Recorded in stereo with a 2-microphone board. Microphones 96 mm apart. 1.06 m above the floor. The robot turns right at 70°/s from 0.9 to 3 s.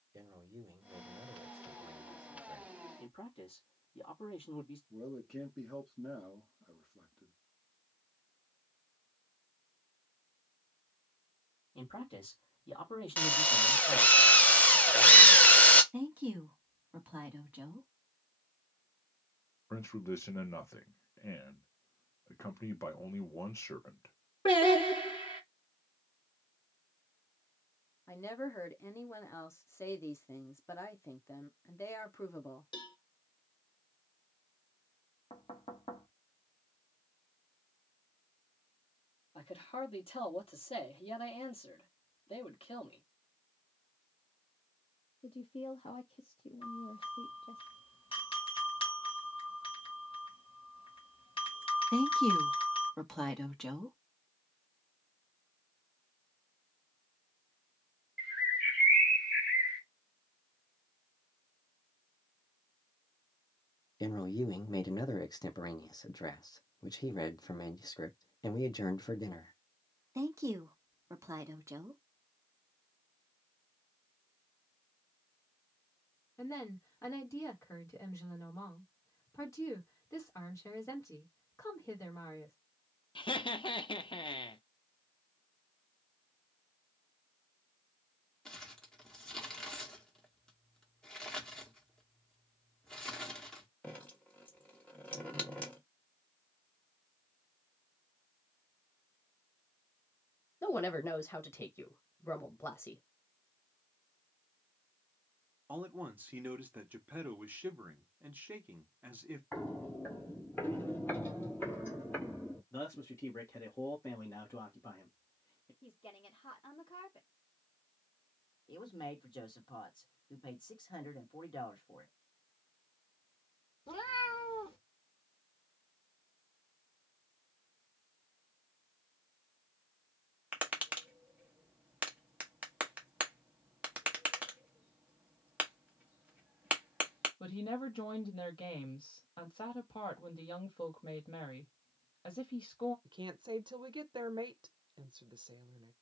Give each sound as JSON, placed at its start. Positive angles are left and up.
{"t": 0.1, "sound": "a man speaking", "azimuth_deg": -140, "distance_m": 1.6}
{"t": 3.0, "sound": "a man speaking", "side_deg": 80, "distance_m": 1.3}
{"t": 4.9, "sound": "a man speaking", "side_deg": 5, "distance_m": 1.2}
{"t": 11.8, "sound": "a man speaking", "side_deg": 75, "distance_m": 1.7}
{"t": 13.2, "sound": "a drill", "side_deg": 15, "distance_m": 0.5}
{"t": 15.9, "sound": "a woman speaking", "side_deg": -15, "distance_m": 1.4}
{"t": 19.7, "sound": "a man speaking", "side_deg": 30, "distance_m": 0.9}
{"t": 24.4, "sound": "singing", "side_deg": 60, "distance_m": 1.7}
{"t": 28.1, "sound": "a woman speaking", "side_deg": 30, "distance_m": 0.7}
{"t": 32.7, "sound": "a cowbell", "side_deg": 60, "distance_m": 1.0}
{"t": 35.3, "sound": "knocking", "side_deg": 75, "distance_m": 1.0}
{"t": 39.4, "sound": "a man speaking", "side_deg": 80, "distance_m": 1.4}
{"t": 45.2, "sound": "a woman speaking", "side_deg": 85, "distance_m": 0.5}
{"t": 46.6, "sound": "a doorbell", "side_deg": 65, "distance_m": 2.0}
{"t": 51.9, "sound": "a woman speaking", "side_deg": 5, "distance_m": 1.1}
{"t": 58.2, "sound": "a bird", "side_deg": 0, "distance_m": 1.0}
{"t": 64.0, "sound": "a man speaking", "side_deg": 45, "distance_m": 0.7}
{"t": 70.2, "sound": "a woman speaking", "side_deg": -30, "distance_m": 0.8}
{"t": 76.4, "sound": "a woman speaking", "side_deg": 30, "distance_m": 1.3}
{"t": 83.2, "sound": "laughter", "side_deg": 60, "distance_m": 0.6}
{"t": 88.5, "sound": "crumpling", "side_deg": 10, "distance_m": 1.5}
{"t": 93.8, "sound": "dripping", "side_deg": 15, "distance_m": 1.5}
{"t": 100.6, "sound": "a woman speaking", "side_deg": 25, "distance_m": 0.8}
{"t": 105.7, "sound": "a man speaking", "side_deg": -20, "distance_m": 1.0}
{"t": 109.5, "sound": "footsteps", "side_deg": 15, "distance_m": 1.3}
{"t": 112.7, "sound": "a man speaking", "side_deg": 30, "distance_m": 1.2}
{"t": 115.8, "sound": "a woman speaking", "side_deg": 65, "distance_m": 1.3}
{"t": 118.7, "sound": "a man speaking", "side_deg": 55, "distance_m": 1.3}
{"t": 123.9, "sound": "a cat meowing", "side_deg": 65, "distance_m": 1.2}
{"t": 130.5, "sound": "tapping", "side_deg": -15, "distance_m": 0.9}
{"t": 137.4, "sound": "a woman speaking", "side_deg": 60, "distance_m": 1.5}
{"t": 143.1, "sound": "a woman speaking", "side_deg": -55, "distance_m": 0.5}